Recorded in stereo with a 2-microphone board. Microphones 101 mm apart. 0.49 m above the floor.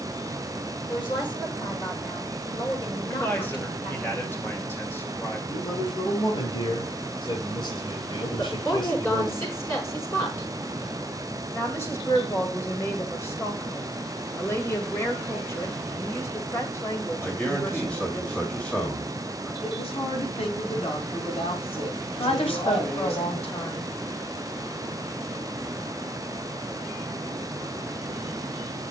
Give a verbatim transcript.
There's less of a crowd about now. Mulligan did not want to be added to my intense surprise. There's a woman here, said Missus Mayfield. The boy had gone six steps, he stopped. Now Missus Birdwald was a native of Stockholm, a lady of rare culture, and used the French language. I guarantee such and such a son. It was hard to think of the doctor without sick. Neither spoke for a long time.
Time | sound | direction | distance
0.9 | a woman speaking | 55° left (ahead or behind) | 5 m
3.1 | a man speaking | 20° left (ahead or behind) | 2 m
5.5 | a man speaking | 55° left (ahead or behind) | 5 m
8.4 | a woman speaking | 25° left (ahead or behind) | 4.5 m
11.5 | a woman speaking | 25° left (ahead or behind) | 2 m
17.2 | a man speaking | 10° left (ahead or behind) | 2.5 m
19.6 | a woman speaking | 75° left (ahead or behind) | 3 m
22.2 | a woman speaking | 75° left (ahead or behind) | 2.5 m